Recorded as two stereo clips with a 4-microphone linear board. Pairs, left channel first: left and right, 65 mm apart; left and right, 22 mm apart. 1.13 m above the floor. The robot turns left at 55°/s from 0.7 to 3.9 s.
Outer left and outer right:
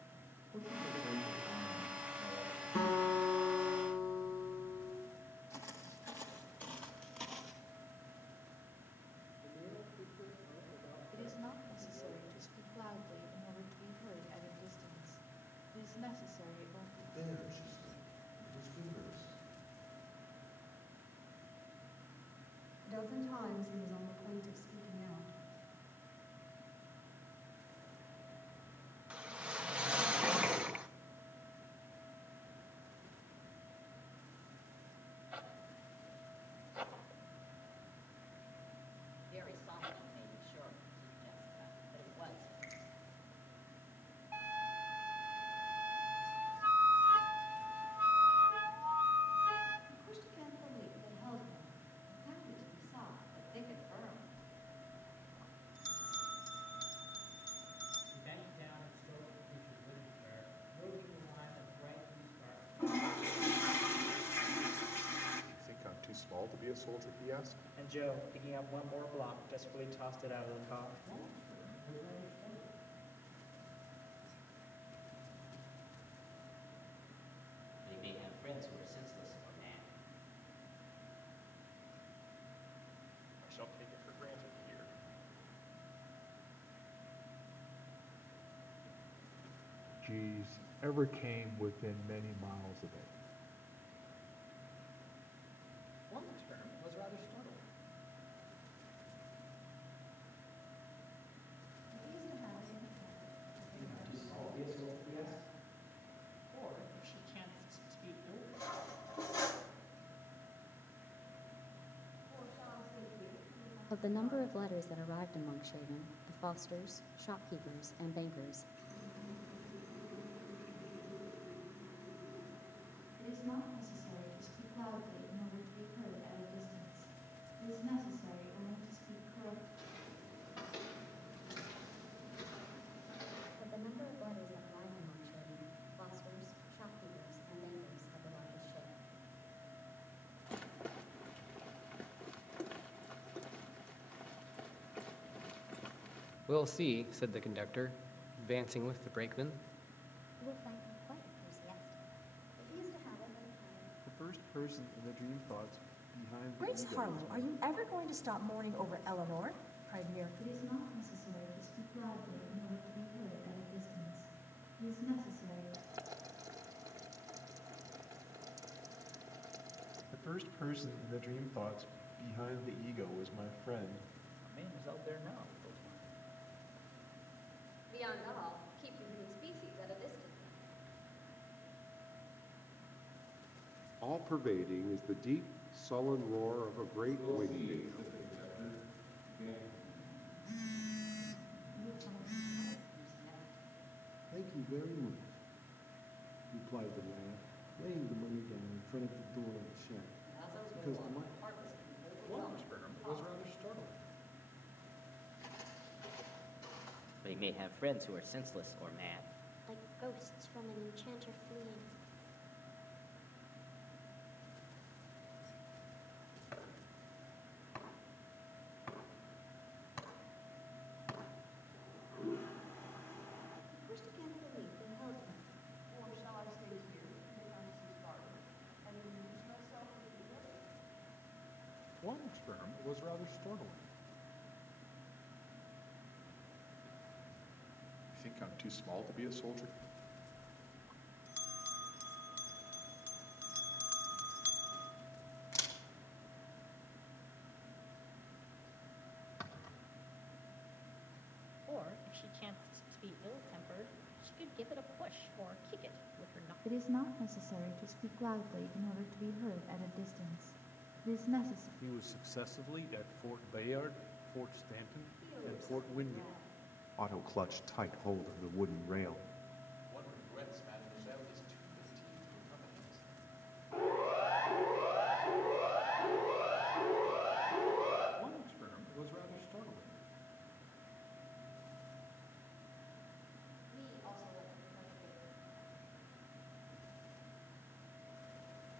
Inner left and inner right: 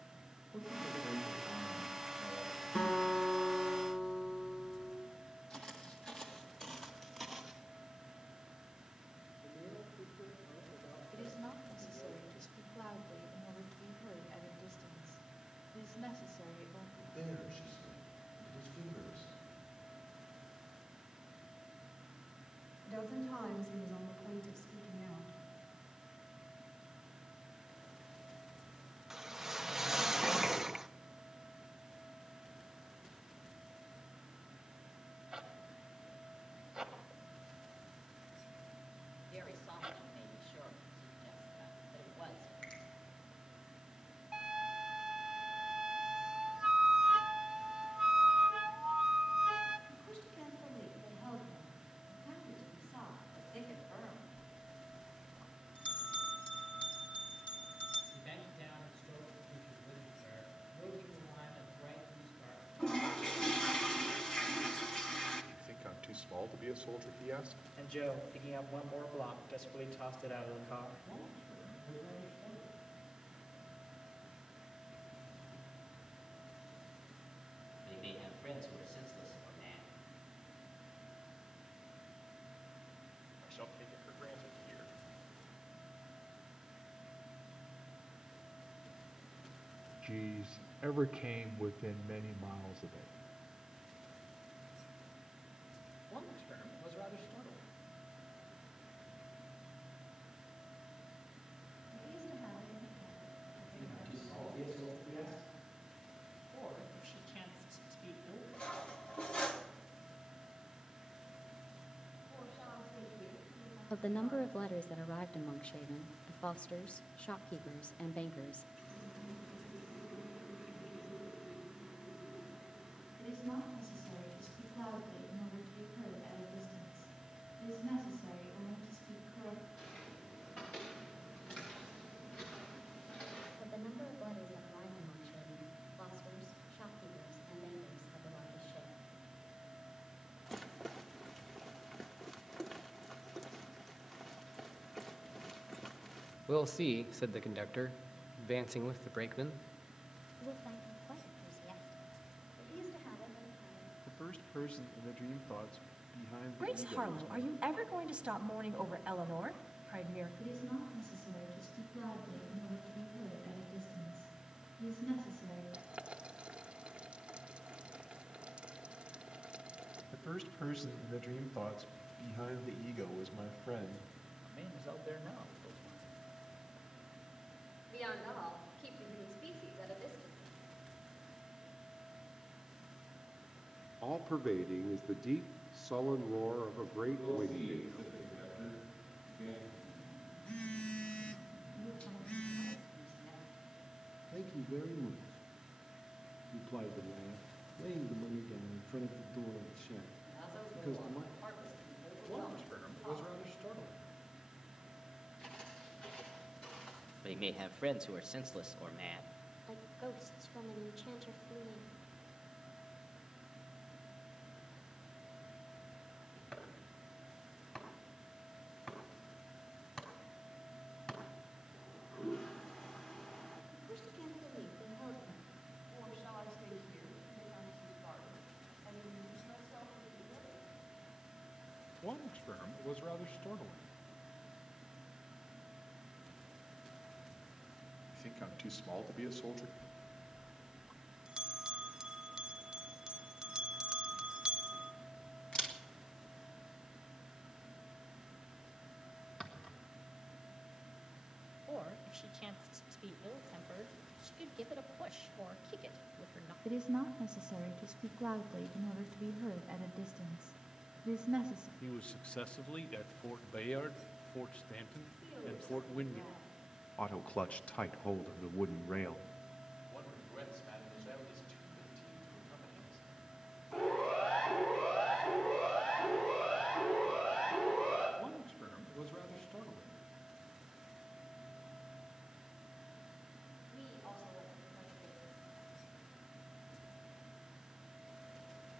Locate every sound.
0.5 s a man speaking: 115° right, 4.5 m; by 2.6 s 135° left, 4.5 m
2.8 s a guitar: 150° left, 4.5 m; by 4.9 s 90° left, 4.5 m
5.5 s footsteps: 45° left (ahead or behind), 2.5 m; by 7.6 s 5° right (ahead or behind), 1.4 m
9.4 s a man speaking: 65° left (ahead or behind), 2.5 m
11.1 s a woman speaking: 45° left (ahead or behind), 2 m
17.0 s a man speaking: 55° left (ahead or behind), 4.5 m
22.9 s a woman speaking: 50° left (ahead or behind), 4.5 m
29.1 s a whoosh: 15° right (ahead or behind), 0.5 m
35.3 s a zipper: 15° right (ahead or behind), 1.3 m
39.3 s a woman speaking: 30° left (ahead or behind), 2 m
42.6 s a finger snap: 55° left (ahead or behind), 4.5 m
44.3 s a flute: 25° right (ahead or behind), 0.7 m
49.9 s a woman speaking: 75° left (ahead or behind), 7.5 m
54.4 s a bell: 70° left (ahead or behind), 1.9 m
58.1 s a man speaking: 40° left (ahead or behind), 6.5 m
62.8 s a toilet flushing: 40° left (ahead or behind), 1.4 m
65.5 s a man speaking: 55° right (ahead or behind), 1.0 m
67.8 s a man speaking: 65° left (ahead or behind), 2.5 m
71.0 s a man speaking: 45° left (ahead or behind), 5 m
77.8 s a man speaking: 60° left (ahead or behind), 7 m
83.4 s a man speaking: 45° left (ahead or behind), 2.5 m
90.0 s a man speaking: 30° right (ahead or behind), 0.5 m
96.1 s a man speaking: 70° left (ahead or behind), 2 m
101.9 s a woman speaking: 80° left, 7.5 m
103.6 s a man speaking: 70° left (ahead or behind), 8 m
106.5 s a woman speaking: 75° left (ahead or behind), 6 m
108.5 s cutlery clinking: 60° left (ahead or behind), 1.3 m
112.3 s a woman speaking: 50° left (ahead or behind), 7 m
113.9 s a woman speaking: 60° left (ahead or behind), 0.6 m
118.8 s a running tap: 75° left (ahead or behind), 7 m
123.2 s a woman speaking: 60° left (ahead or behind), 7.5 m
129.8 s footsteps: 80° left, 7 m; by 133.5 s 65° left (ahead or behind), 7.5 m
133.6 s a woman speaking: 50° left (ahead or behind), 5.5 m
140.5 s a rattle: 15° left (ahead or behind), 0.7 m
146.5 s a man speaking: 5° right (ahead or behind), 0.5 m
150.4 s a woman speaking: 40° left (ahead or behind), 1.6 m
152.6 s a woman speaking: 55° left (ahead or behind), 3.5 m
154.1 s a man speaking: 50° left (ahead or behind), 0.8 m
156.6 s a woman speaking: 55° right (ahead or behind), 1.1 m
160.4 s a woman speaking: 40° left (ahead or behind), 10 m
165.7 s boiling: 60° right (ahead or behind), 0.9 m
170.1 s a man speaking: 20° left (ahead or behind), 1.4 m
174.4 s a man speaking: 25° right (ahead or behind), 1.0 m
177.9 s a woman speaking: 70° left (ahead or behind), 4 m
184.0 s a man speaking: 5° right (ahead or behind), 0.7 m
187.2 s a man speaking: 90° left, 9.5 m
189.7 s a phone buzzing: 65° left (ahead or behind), 0.9 m
191.8 s a woman speaking: 75° left (ahead or behind), 10 m
194.3 s a man speaking: 45° left (ahead or behind), 1.7 m
200.2 s a man speaking: 80° left, 6 m
202.3 s a man speaking: 20° left (ahead or behind), 2.5 m
205.4 s footsteps: 60° left (ahead or behind), 9 m; by 207.1 s 70° left (ahead or behind), 9 m
207.2 s a man speaking: 35° right (ahead or behind), 0.6 m
209.7 s a woman speaking: 5° right (ahead or behind), 1.1 m
216.5 s chopping: 40° left (ahead or behind), 3.5 m
221.7 s a toilet flushing: 40° left (ahead or behind), 1.1 m
223.7 s a woman speaking: 50° left (ahead or behind), 3 m
225.9 s a woman speaking: 55° left (ahead or behind), 6.5 m
232.0 s a man speaking: 65° left (ahead or behind), 0.6 m
238.1 s a man speaking: 10° left (ahead or behind), 1.1 m
239.8 s a bell: 25° right (ahead or behind), 0.8 m
245.5 s a camera shutter: 50° left (ahead or behind), 1.6 m
251.7 s a woman speaking: 25° right (ahead or behind), 0.8 m
256.6 s a woman speaking: 35° right (ahead or behind), 0.6 m
261.8 s a man speaking: 55° left (ahead or behind), 0.6 m
265.2 s a woman speaking: 55° left (ahead or behind), 9.5 m
267.0 s a man speaking: 70° left (ahead or behind), 0.7 m
269.9 s a man speaking: 75° left (ahead or behind), 5.5 m
273.7 s a siren: 45° left (ahead or behind), 8.5 m; by 278.1 s 65° left (ahead or behind), 9.5 m
278.2 s a man speaking: 35° left (ahead or behind), 1.9 m
283.7 s a woman speaking: 70° left (ahead or behind), 9 m